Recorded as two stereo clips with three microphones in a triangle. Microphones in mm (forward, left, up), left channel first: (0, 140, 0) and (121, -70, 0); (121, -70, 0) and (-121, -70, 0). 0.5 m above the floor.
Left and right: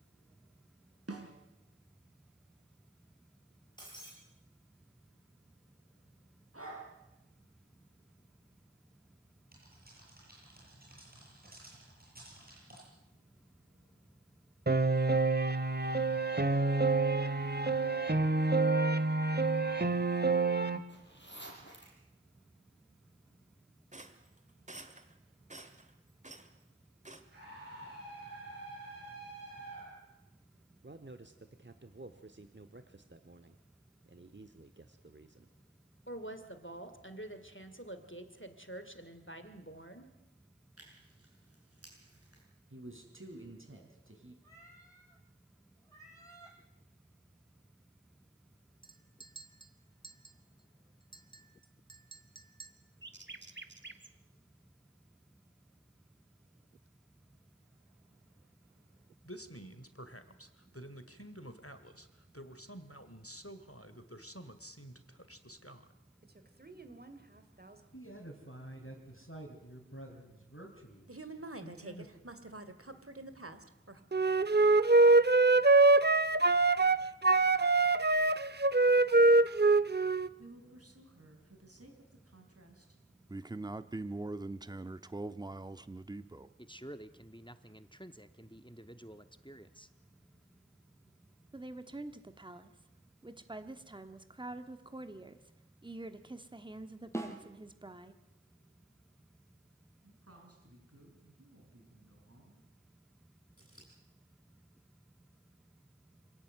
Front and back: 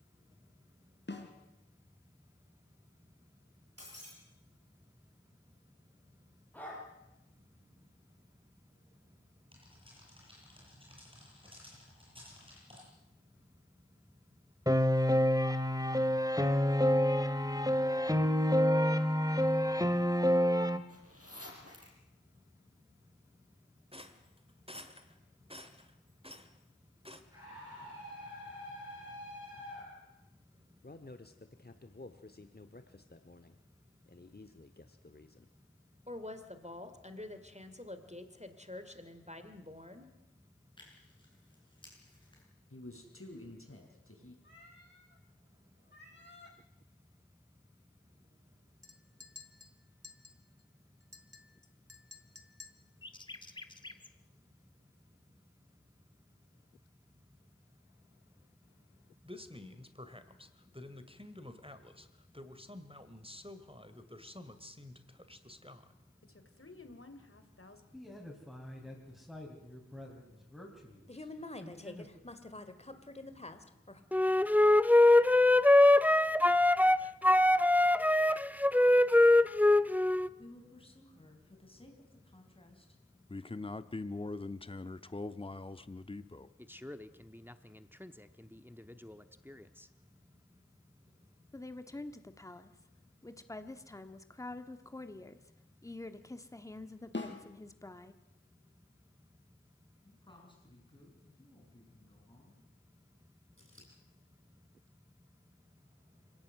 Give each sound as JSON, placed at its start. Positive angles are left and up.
{"t": 1.1, "sound": "a snare drum", "azimuth_deg": -45, "distance_m": 3.0}
{"t": 3.8, "sound": "breaking glass", "azimuth_deg": -170, "distance_m": 7.5}
{"t": 6.5, "sound": "a dog barking", "azimuth_deg": -85, "distance_m": 7.0}
{"t": 9.5, "sound": "typing on a keyboard", "azimuth_deg": -110, "distance_m": 9.5}
{"t": 14.7, "sound": "a piano", "azimuth_deg": -105, "distance_m": 1.1}
{"t": 20.9, "sound": "a zipper", "azimuth_deg": 160, "distance_m": 5.5}
{"t": 23.9, "sound": "a rattle", "azimuth_deg": -115, "distance_m": 1.8}
{"t": 27.3, "sound": "a scream", "azimuth_deg": -105, "distance_m": 10.0}
{"t": 30.8, "sound": "a man speaking", "azimuth_deg": -35, "distance_m": 1.1}
{"t": 36.1, "sound": "a woman speaking", "azimuth_deg": 125, "distance_m": 2.0}
{"t": 40.8, "sound": "tearing paper", "azimuth_deg": -70, "distance_m": 7.5}
{"t": 42.7, "sound": "a man speaking", "azimuth_deg": -30, "distance_m": 5.0}
{"t": 44.4, "sound": "a cat meowing", "azimuth_deg": 45, "distance_m": 4.0}
{"t": 48.8, "sound": "a clink", "azimuth_deg": -170, "distance_m": 1.5}
{"t": 53.0, "sound": "a bird", "azimuth_deg": -65, "distance_m": 1.3}
{"t": 59.2, "sound": "a man speaking", "azimuth_deg": 115, "distance_m": 1.9}
{"t": 66.2, "sound": "a woman speaking", "azimuth_deg": -15, "distance_m": 2.5}
{"t": 67.9, "sound": "a man speaking", "azimuth_deg": 90, "distance_m": 3.5}
{"t": 71.1, "sound": "a woman speaking", "azimuth_deg": -60, "distance_m": 2.0}
{"t": 74.1, "sound": "a flute", "azimuth_deg": -95, "distance_m": 0.6}
{"t": 80.4, "sound": "a woman speaking", "azimuth_deg": -65, "distance_m": 4.0}
{"t": 83.3, "sound": "a man speaking", "azimuth_deg": -15, "distance_m": 0.7}
{"t": 86.6, "sound": "a man speaking", "azimuth_deg": 115, "distance_m": 0.7}
{"t": 91.5, "sound": "a woman speaking", "azimuth_deg": -50, "distance_m": 1.3}
{"t": 97.1, "sound": "a snare drum", "azimuth_deg": 40, "distance_m": 3.0}
{"t": 100.0, "sound": "a man speaking", "azimuth_deg": -70, "distance_m": 6.0}
{"t": 103.6, "sound": "scissors", "azimuth_deg": 150, "distance_m": 9.0}